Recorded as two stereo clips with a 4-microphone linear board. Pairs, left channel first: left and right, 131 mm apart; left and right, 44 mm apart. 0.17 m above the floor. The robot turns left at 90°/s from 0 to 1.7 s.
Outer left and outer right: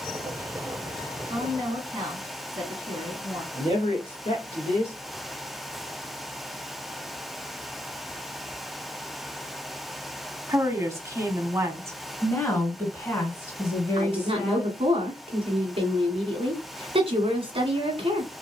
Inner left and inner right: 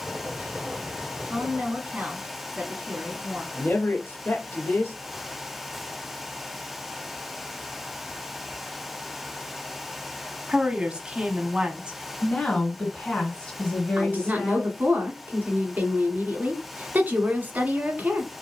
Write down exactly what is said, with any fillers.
I'll never tell, said the Fairy Tale. I never expected it. Couriers came and went. Now the past is a very I did sad... not know before, continued Bingley immediately, that you were a studier of care.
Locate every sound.
1.3 s a woman speaking: 85° right, 1.7 m; by 3.4 s 120° right, 1.7 m
3.5 s a woman speaking: 55° left (ahead or behind), 2 m
10.5 s a woman speaking: 20° right (ahead or behind), 1.0 m
12.2 s a woman speaking: 15° left (ahead or behind), 2.0 m
14.0 s a woman speaking: 40° right (ahead or behind), 1.7 m